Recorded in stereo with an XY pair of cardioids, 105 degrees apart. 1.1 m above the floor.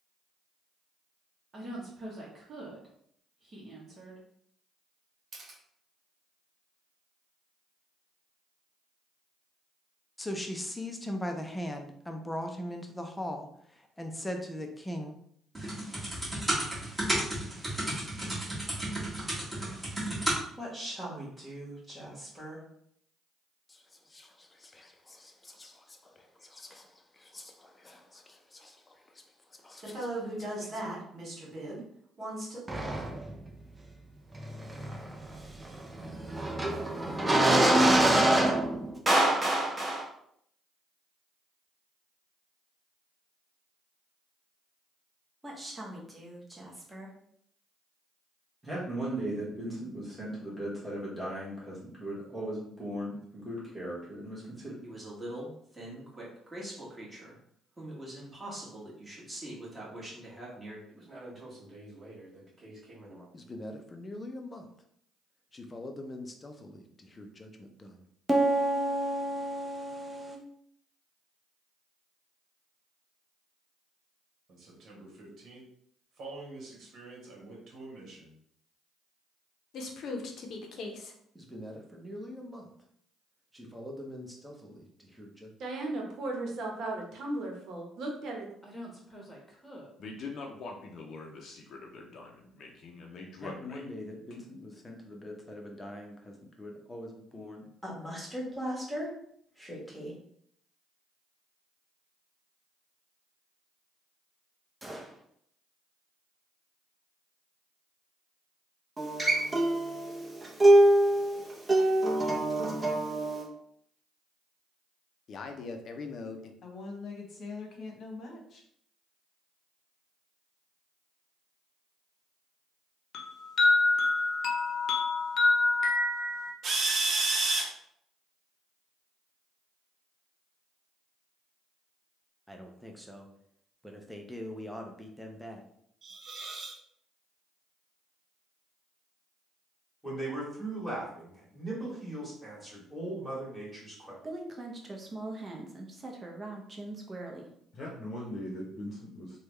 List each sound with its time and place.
1.5 s a woman speaking: 40° right, 1.0 m
5.3 s a camera shutter: 50° right, 0.9 m
10.2 s a woman speaking: 10° left, 0.5 m
15.6 s typing on a keyboard: 10° right, 1.6 m
20.6 s a woman speaking: 5° left, 1.5 m
23.7 s whispering: 25° left, 0.6 m
29.8 s a woman speaking: 45° right, 1.9 m
32.7 s a sliding door: 15° right, 0.6 m
39.1 s a clap: 20° right, 1.0 m
45.4 s a woman speaking: 10° right, 1.0 m
48.6 s a man speaking: straight ahead, 1.4 m
54.8 s a man speaking: 10° right, 1.6 m
60.9 s a man speaking: 35° right, 1.6 m
63.3 s a man speaking: 25° left, 0.5 m
68.3 s a piano: 10° right, 0.6 m
74.5 s a man speaking: 55° right, 1.3 m
79.7 s a woman speaking: 65° left, 0.7 m
81.3 s a man speaking: 5° right, 0.9 m
85.6 s a woman speaking: 60° right, 1.0 m
88.6 s a woman speaking: 10° left, 1.3 m
90.0 s a man speaking: 60° left, 0.6 m
93.4 s a man speaking: 20° left, 0.8 m
97.8 s a woman speaking: straight ahead, 1.5 m
104.8 s a gunshot: 15° right, 0.9 m
109.0 s a guitar: 20° right, 0.8 m
115.3 s a man speaking: 55° left, 0.5 m
116.6 s a woman speaking: 55° left, 0.9 m
123.1 s a chime: 65° left, 0.6 m
126.6 s a drill: 50° right, 0.7 m
132.5 s a man speaking: 5° left, 0.5 m
136.0 s a hiss: 50° right, 0.6 m
140.0 s a man speaking: 10° right, 1.9 m
144.2 s a woman speaking: 25° right, 0.8 m
147.7 s a man speaking: 45° left, 0.8 m